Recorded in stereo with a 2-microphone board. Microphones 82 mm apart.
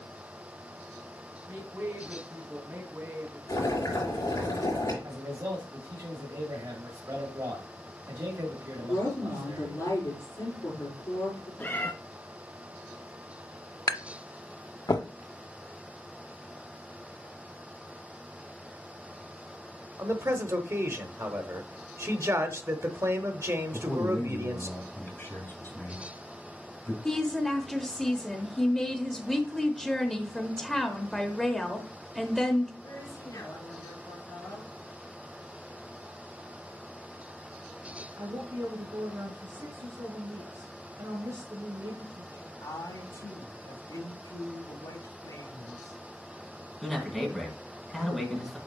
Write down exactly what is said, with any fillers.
Make way, good people, make way. As a result, the teachings of Abraham were spread abroad, and Jacob appeared among the Rosamond delighted sent for her four. On the present occasion, however, she judged that the claim of James to her obedience. Season after season, he made his weekly journey from town by rail, and then I won't be able to go around for six or seven weeks, and I'll miss the new neighborhood. I, too, have been through the white plains. Soon after daybreak, Tad awakened his father.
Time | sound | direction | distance
1.5 | a woman speaking | 25° right (ahead or behind) | 2.5 m
3.5 | boiling | 45° left (ahead or behind) | 5 m
5.0 | a man speaking | 40° right (ahead or behind) | 1.8 m
8.8 | a woman speaking | 45° left (ahead or behind) | 5 m
11.6 | a cat meowing | 25° left (ahead or behind) | 0.5 m
13.9 | tapping | 50° left (ahead or behind) | 0.5 m
20.0 | a man speaking | 35° right (ahead or behind) | 0.9 m
23.7 | a man speaking | 25° left (ahead or behind) | 2.5 m
27.1 | a woman speaking | 5° left (ahead or behind) | 0.9 m
32.8 | a woman speaking | 40° left (ahead or behind) | 3.5 m
38.2 | a woman speaking | 40° right (ahead or behind) | 1.8 m
42.6 | a man speaking | 45° left (ahead or behind) | 2 m
46.8 | a man speaking | 5° right (ahead or behind) | 2.5 m